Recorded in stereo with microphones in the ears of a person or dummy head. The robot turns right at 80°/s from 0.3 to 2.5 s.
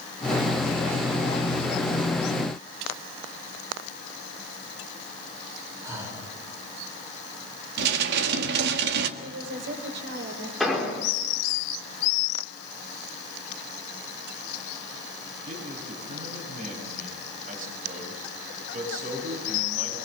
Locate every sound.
5.8 s breathing: 15° right (ahead or behind), 4.5 m
7.8 s dishes clattering: 65° right (ahead or behind), 1.5 m
9.2 s a woman speaking: 60° right (ahead or behind), 4 m
10.6 s an explosion: centre (ahead or behind), 4 m
15.5 s a man speaking: 50° right (ahead or behind), 5.5 m